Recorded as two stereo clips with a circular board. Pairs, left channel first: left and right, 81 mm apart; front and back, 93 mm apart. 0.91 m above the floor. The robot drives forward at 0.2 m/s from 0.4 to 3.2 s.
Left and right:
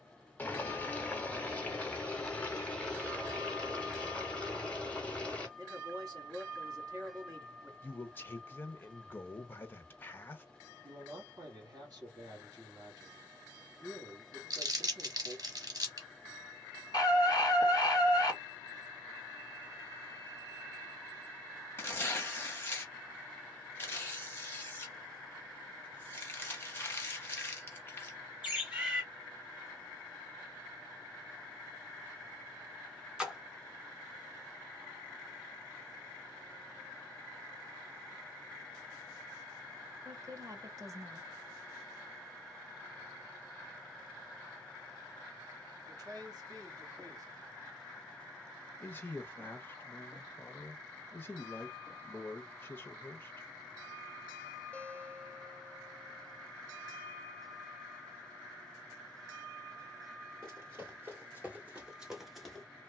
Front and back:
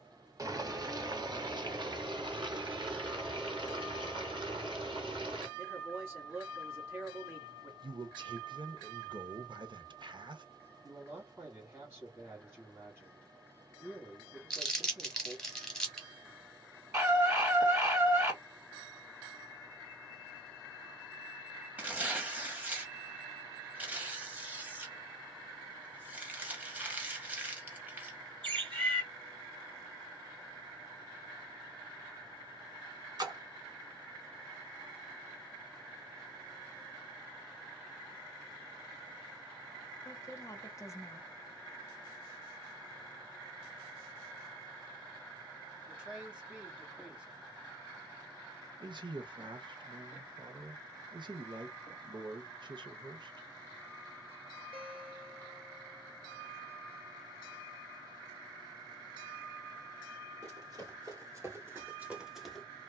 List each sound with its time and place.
0.4 s boiling: 150° left, 0.7 m; by 5.5 s 165° left, 1.2 m
5.6 s a man speaking: 120° right, 1.9 m
7.8 s a man speaking: 155° left, 0.5 m
10.8 s a man speaking: 110° right, 1.4 m
14.5 s crumpling: 85° right, 0.9 m
16.9 s a scream: 130° left, 1.1 m
21.8 s tearing paper: 125° left, 0.7 m
28.4 s a bird: 160° right, 1.8 m
33.2 s a splash: 165° right, 0.7 m
40.0 s a woman speaking: 50° right, 0.6 m
45.9 s a man speaking: 105° right, 1.2 m
48.8 s a man speaking: 155° left, 0.7 m
54.7 s a guitar: 165° left, 0.9 m
60.4 s running footsteps: 140° right, 1.7 m; by 62.7 s 50° left, 0.8 m